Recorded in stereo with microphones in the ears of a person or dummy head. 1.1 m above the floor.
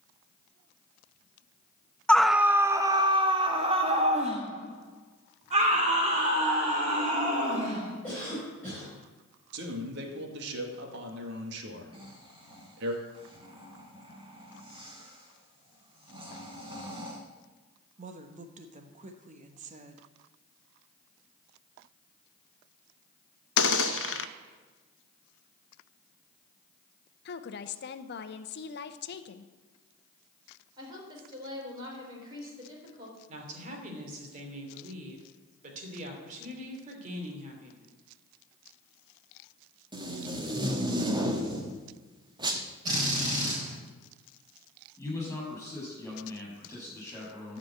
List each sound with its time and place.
2.1 s a scream: 10° left (ahead or behind), 0.5 m; by 7.8 s 35° right (ahead or behind), 4 m
8.0 s a cough: 10° left (ahead or behind), 5 m
9.5 s a man speaking: 70° right (ahead or behind), 2 m
11.9 s snoring: 25° right (ahead or behind), 2.5 m
18.0 s a woman speaking: 35° right (ahead or behind), 1.2 m
23.6 s a gunshot: 75° left (ahead or behind), 0.5 m
27.2 s a woman speaking: 55° left (ahead or behind), 0.7 m
30.8 s a woman speaking: 30° right (ahead or behind), 4 m
33.3 s a woman speaking: 50° right (ahead or behind), 3 m
39.9 s tape being pulled: 20° right (ahead or behind), 1.2 m
42.9 s a drill: 30° right (ahead or behind), 4.5 m
45.0 s a man speaking: 10° left (ahead or behind), 7 m